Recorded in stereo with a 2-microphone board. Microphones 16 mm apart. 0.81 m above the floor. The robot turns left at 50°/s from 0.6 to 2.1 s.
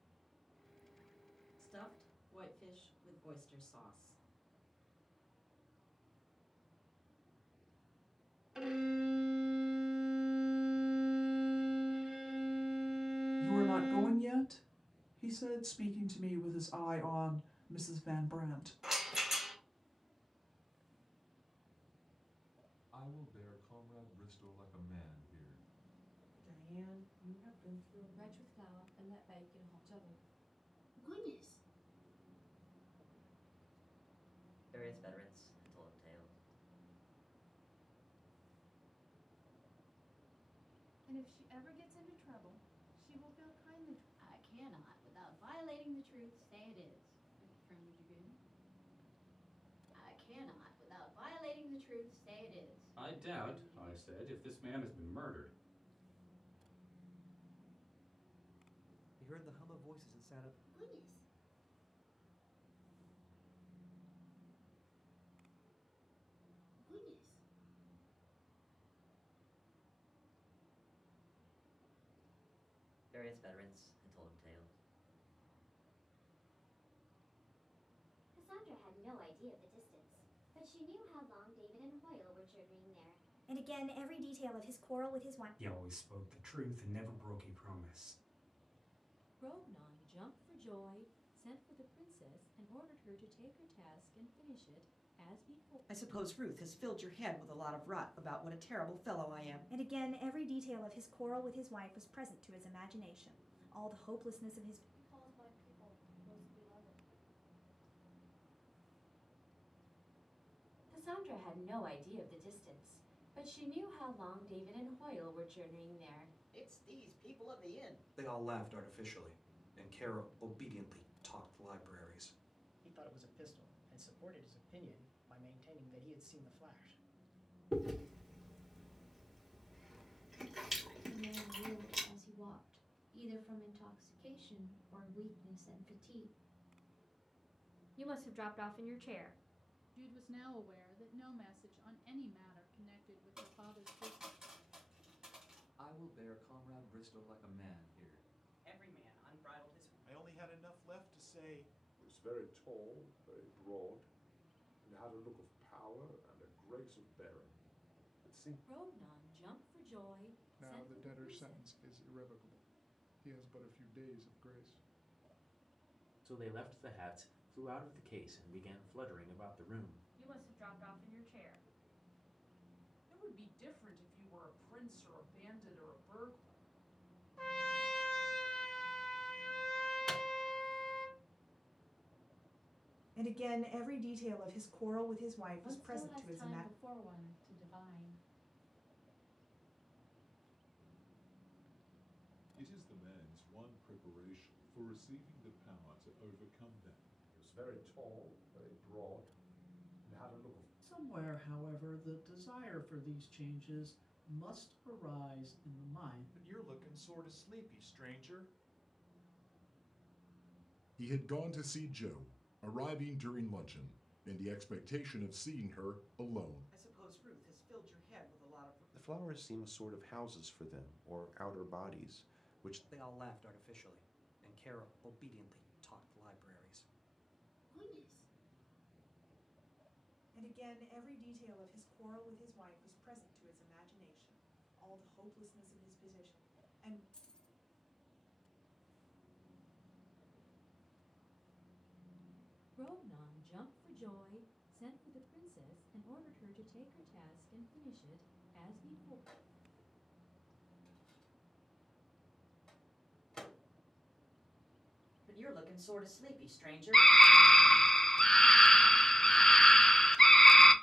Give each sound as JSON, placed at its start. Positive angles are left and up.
{"t": 1.6, "sound": "a woman speaking", "side_deg": 30, "distance_m": 1.8}
{"t": 8.6, "sound": "a violin", "side_deg": -35, "distance_m": 0.8}
{"t": 13.4, "sound": "a woman speaking", "side_deg": 30, "distance_m": 1.4}
{"t": 18.8, "sound": "a rattle", "side_deg": -25, "distance_m": 1.6}
{"t": 22.9, "sound": "a man speaking", "side_deg": 40, "distance_m": 1.7}
{"t": 26.4, "sound": "a woman speaking", "side_deg": -45, "distance_m": 3.0}
{"t": 28.2, "sound": "a woman speaking", "side_deg": -30, "distance_m": 3.5}
{"t": 31.0, "sound": "a woman speaking", "side_deg": 40, "distance_m": 1.2}
{"t": 34.7, "sound": "a man speaking", "side_deg": 60, "distance_m": 1.4}
{"t": 41.1, "sound": "a woman speaking", "side_deg": -65, "distance_m": 1.5}
{"t": 44.2, "sound": "a woman speaking", "side_deg": -25, "distance_m": 2.0}
{"t": 49.9, "sound": "a woman speaking", "side_deg": -45, "distance_m": 3.5}
{"t": 53.0, "sound": "a man speaking", "side_deg": -45, "distance_m": 2.0}
{"t": 59.2, "sound": "a man speaking", "side_deg": 25, "distance_m": 0.6}
{"t": 60.7, "sound": "a woman speaking", "side_deg": 5, "distance_m": 1.9}
{"t": 66.8, "sound": "a woman speaking", "side_deg": -15, "distance_m": 3.5}
{"t": 73.1, "sound": "a man speaking", "side_deg": -15, "distance_m": 2.0}
{"t": 78.3, "sound": "a woman speaking", "side_deg": -55, "distance_m": 1.9}
{"t": 83.5, "sound": "a woman speaking", "side_deg": 10, "distance_m": 0.8}
{"t": 85.6, "sound": "a man speaking", "side_deg": -55, "distance_m": 2.0}
{"t": 89.4, "sound": "a woman speaking", "side_deg": 35, "distance_m": 0.9}
{"t": 95.9, "sound": "a man speaking", "side_deg": 10, "distance_m": 0.8}
{"t": 99.7, "sound": "a woman speaking", "side_deg": -35, "distance_m": 0.5}
{"t": 105.0, "sound": "a woman speaking", "side_deg": -20, "distance_m": 3.5}
{"t": 110.9, "sound": "a woman speaking", "side_deg": -45, "distance_m": 3.0}
{"t": 116.5, "sound": "a man speaking", "side_deg": 60, "distance_m": 2.0}
{"t": 118.2, "sound": "a man speaking", "side_deg": 15, "distance_m": 1.3}
{"t": 122.8, "sound": "a man speaking", "side_deg": -50, "distance_m": 0.9}
{"t": 127.7, "sound": "chewing", "side_deg": -10, "distance_m": 1.5}
{"t": 131.1, "sound": "a woman speaking", "side_deg": -50, "distance_m": 3.5}
{"t": 138.0, "sound": "a woman speaking", "side_deg": 10, "distance_m": 0.9}
{"t": 140.0, "sound": "a woman speaking", "side_deg": -30, "distance_m": 0.5}
{"t": 143.4, "sound": "a dropped coin", "side_deg": -45, "distance_m": 3.5}
{"t": 145.8, "sound": "a man speaking", "side_deg": 10, "distance_m": 1.2}
{"t": 148.6, "sound": "a man speaking", "side_deg": -50, "distance_m": 2.5}
{"t": 150.1, "sound": "a man speaking", "side_deg": 0, "distance_m": 0.7}
{"t": 152.0, "sound": "a man speaking", "side_deg": 50, "distance_m": 1.4}
{"t": 158.7, "sound": "a woman speaking", "side_deg": -5, "distance_m": 1.6}
{"t": 160.6, "sound": "a man speaking", "side_deg": -45, "distance_m": 0.6}
{"t": 166.2, "sound": "a man speaking", "side_deg": -50, "distance_m": 0.7}
{"t": 170.2, "sound": "a woman speaking", "side_deg": -25, "distance_m": 3.0}
{"t": 173.1, "sound": "a woman speaking", "side_deg": 50, "distance_m": 1.8}
{"t": 177.4, "sound": "a trumpet", "side_deg": 50, "distance_m": 1.0}
{"t": 180.1, "sound": "a microwave", "side_deg": 35, "distance_m": 0.7}
{"t": 183.2, "sound": "a woman speaking", "side_deg": -35, "distance_m": 0.7}
{"t": 185.6, "sound": "a woman speaking", "side_deg": 5, "distance_m": 1.9}
{"t": 192.6, "sound": "a man speaking", "side_deg": -35, "distance_m": 1.9}
{"t": 197.3, "sound": "a man speaking", "side_deg": -35, "distance_m": 3.0}
{"t": 200.8, "sound": "a man speaking", "side_deg": 65, "distance_m": 2.0}
{"t": 206.3, "sound": "a man speaking", "side_deg": -10, "distance_m": 1.2}
{"t": 211.0, "sound": "a man speaking", "side_deg": 10, "distance_m": 0.6}
{"t": 216.7, "sound": "a man speaking", "side_deg": -50, "distance_m": 3.0}
{"t": 218.9, "sound": "a man speaking", "side_deg": 20, "distance_m": 0.5}
{"t": 222.9, "sound": "a man speaking", "side_deg": 45, "distance_m": 0.7}
{"t": 227.6, "sound": "a woman speaking", "side_deg": 35, "distance_m": 1.3}
{"t": 230.3, "sound": "a woman speaking", "side_deg": 15, "distance_m": 1.3}
{"t": 237.1, "sound": "keys jangling", "side_deg": 85, "distance_m": 1.0}
{"t": 242.8, "sound": "a woman speaking", "side_deg": 30, "distance_m": 1.0}
{"t": 249.3, "sound": "a microwave", "side_deg": 40, "distance_m": 1.2}
{"t": 255.3, "sound": "a man speaking", "side_deg": 0, "distance_m": 1.7}
{"t": 256.9, "sound": "a scream", "side_deg": 35, "distance_m": 0.5}